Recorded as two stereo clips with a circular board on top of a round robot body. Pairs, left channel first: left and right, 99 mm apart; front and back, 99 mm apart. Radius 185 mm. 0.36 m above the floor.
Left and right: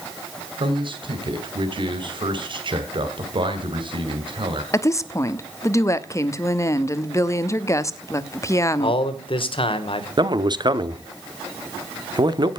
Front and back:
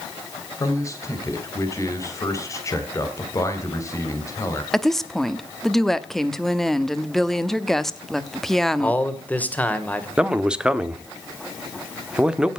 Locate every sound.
0.6 s a man speaking: 55° right, 3 m
4.7 s a woman speaking: 85° left, 1.5 m
8.8 s a man speaking: 75° left, 2.5 m
10.2 s a man speaking: 100° right, 1.5 m